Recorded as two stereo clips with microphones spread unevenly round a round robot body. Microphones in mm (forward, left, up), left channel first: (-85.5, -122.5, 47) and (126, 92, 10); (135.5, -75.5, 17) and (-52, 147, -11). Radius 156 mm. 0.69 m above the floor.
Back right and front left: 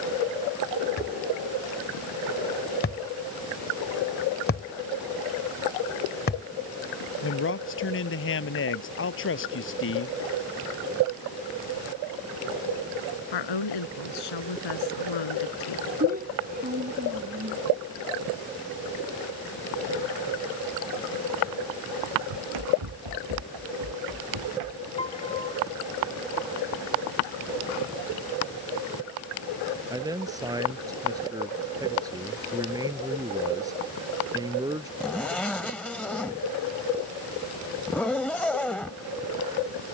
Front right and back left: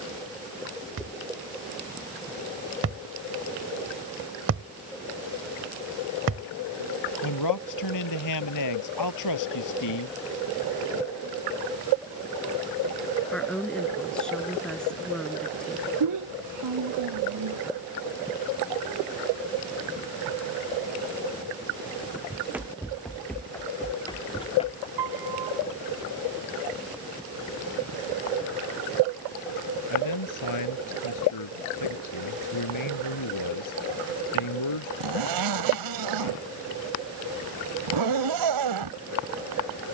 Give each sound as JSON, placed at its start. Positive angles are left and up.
{"t": 1.0, "sound": "a thud", "azimuth_deg": 180}
{"t": 7.2, "sound": "a man speaking", "azimuth_deg": -85}
{"t": 13.3, "sound": "a woman speaking", "azimuth_deg": -135}
{"t": 16.0, "sound": "a child speaking", "azimuth_deg": 110}
{"t": 22.3, "sound": "running footsteps", "azimuth_deg": 45}
{"t": 25.0, "sound": "a piano", "azimuth_deg": 150}
{"t": 29.9, "sound": "a man speaking", "azimuth_deg": -35}
{"t": 35.0, "sound": "a zipper", "azimuth_deg": 140}